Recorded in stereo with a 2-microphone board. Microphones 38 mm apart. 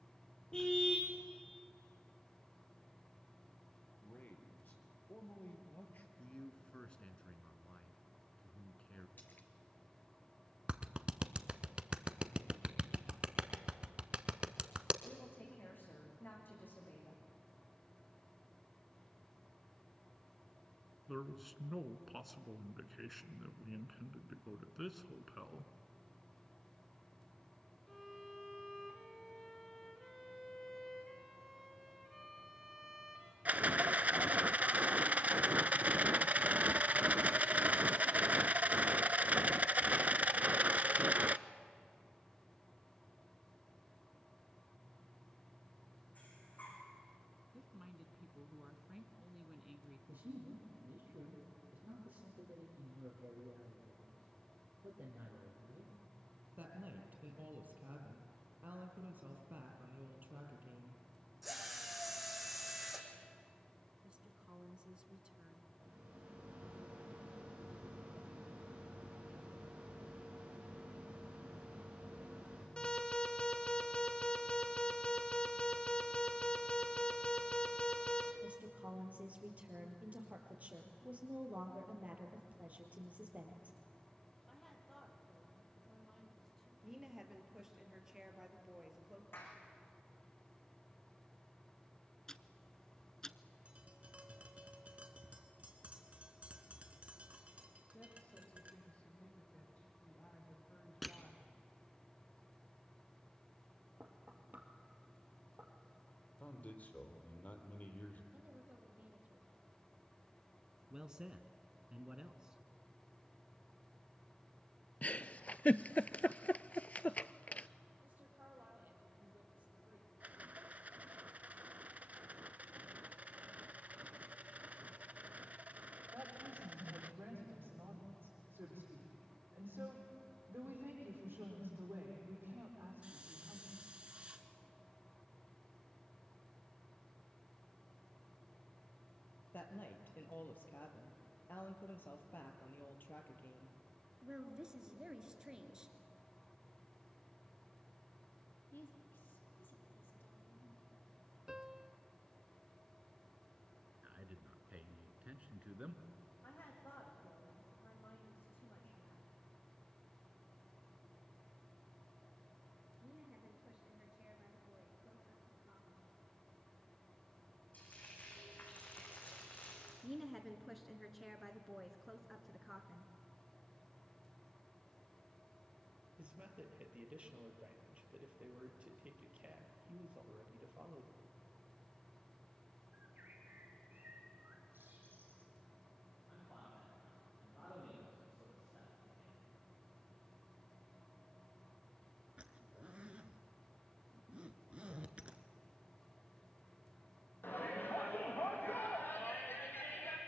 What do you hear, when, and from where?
0.5 s a car horn: 20° left (ahead or behind), 5 m
4.0 s a man speaking: 50° left (ahead or behind), 3 m
6.2 s a man speaking: 30° left (ahead or behind), 1.6 m
9.2 s a splash: 55° left (ahead or behind), 2.5 m
10.7 s a clap: 35° right (ahead or behind), 1.0 m
15.0 s a woman speaking: 65° left (ahead or behind), 8 m
21.1 s a man speaking: centre (ahead or behind), 1.2 m
27.9 s a violin: 5° left (ahead or behind), 3 m
33.5 s a rattle: 50° right (ahead or behind), 0.5 m
46.1 s breathing: 45° left (ahead or behind), 9 m
47.5 s a woman speaking: 10° right (ahead or behind), 1.1 m
50.1 s a man speaking: 65° right (ahead or behind), 4 m
56.6 s a woman speaking: 50° right (ahead or behind), 4 m
61.4 s a drill: 5° right (ahead or behind), 3.5 m
64.0 s a woman speaking: 30° right (ahead or behind), 1.7 m
65.8 s a rattle: 50° right (ahead or behind), 8 m
72.8 s an alarm: 30° left (ahead or behind), 2 m
78.4 s a woman speaking: 40° right (ahead or behind), 3.5 m
84.5 s a woman speaking: 5° left (ahead or behind), 4.5 m
86.8 s a woman speaking: 15° right (ahead or behind), 3.5 m
89.3 s a clap: 80° left, 6.5 m
92.3 s ticking: 20° left (ahead or behind), 0.7 m
93.7 s tapping: 40° right (ahead or behind), 2.0 m
97.9 s a woman speaking: 35° left (ahead or behind), 6 m
101.0 s crushing: centre (ahead or behind), 1.1 m
104.0 s knocking: 55° right (ahead or behind), 2.5 m
106.4 s a man speaking: 45° left (ahead or behind), 3 m
108.3 s a woman speaking: 45° right (ahead or behind), 4 m
110.9 s a man speaking: 20° right (ahead or behind), 1.1 m
115.0 s a giggle: 45° left (ahead or behind), 0.5 m
118.0 s a woman speaking: 55° right (ahead or behind), 5 m
120.2 s a rattle: 45° right (ahead or behind), 0.6 m
126.1 s a woman speaking: 75° right (ahead or behind), 7 m
133.0 s a hiss: 35° right (ahead or behind), 1.9 m
139.5 s a woman speaking: 60° left (ahead or behind), 3 m
144.2 s a woman speaking: 20° right (ahead or behind), 2.5 m
148.7 s a woman speaking: 70° left (ahead or behind), 4 m
151.5 s a piano: 20° right (ahead or behind), 0.8 m
154.0 s a man speaking: 35° right (ahead or behind), 1.6 m
156.4 s a woman speaking: 75° left (ahead or behind), 7 m
163.0 s a woman speaking: 25° right (ahead or behind), 3 m
167.7 s frying: 55° left (ahead or behind), 6.5 m
170.0 s a woman speaking: centre (ahead or behind), 1.5 m
176.2 s a man speaking: 35° right (ahead or behind), 3.5 m
182.9 s a bird: 75° right (ahead or behind), 4 m
186.3 s a man speaking: 20° left (ahead or behind), 10 m
192.4 s a zipper: 35° right (ahead or behind), 1.2 m
197.4 s a shout: 75° left (ahead or behind), 5 m